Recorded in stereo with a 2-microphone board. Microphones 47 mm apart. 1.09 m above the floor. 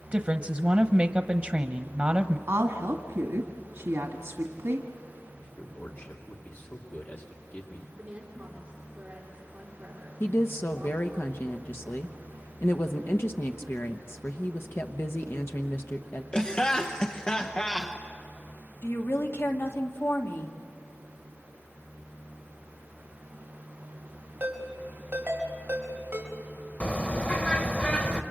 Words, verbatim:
difference is one of makeup and training, not of... I'll help you, she added sweetly. Your lordship would be so good as to give me... He did so very conscientiously, and it was an interesting experience, for he was kept busy answering Mister Ed... Do you really care nothing for me?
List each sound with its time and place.
0.1 s a woman speaking: 25° right (ahead or behind), 0.9 m
2.5 s a woman speaking: 65° right (ahead or behind), 1.4 m
5.4 s a man speaking: 45° left (ahead or behind), 2.5 m
7.9 s a woman speaking: 25° right (ahead or behind), 3.5 m
10.2 s a woman speaking: 50° left (ahead or behind), 0.9 m
16.3 s laughter: 15° left (ahead or behind), 0.9 m
18.8 s a woman speaking: 60° left (ahead or behind), 1.8 m
24.4 s a ringtone: 45° right (ahead or behind), 4.5 m
26.8 s a bird: 30° left (ahead or behind), 1.4 m